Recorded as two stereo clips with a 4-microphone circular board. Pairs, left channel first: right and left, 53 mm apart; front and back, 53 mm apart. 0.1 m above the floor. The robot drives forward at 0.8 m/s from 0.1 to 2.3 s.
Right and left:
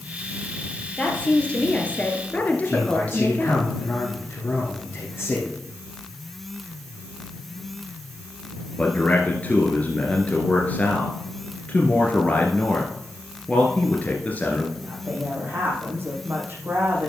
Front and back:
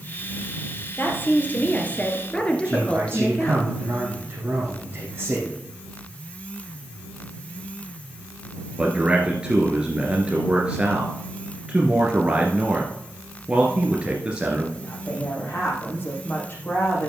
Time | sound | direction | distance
1.0 | a woman speaking | 30° right | 2.5 m
2.6 | a man speaking | 130° right | 4.5 m
8.8 | a man speaking | 125° right | 1.7 m
14.8 | a woman speaking | 45° left | 4.5 m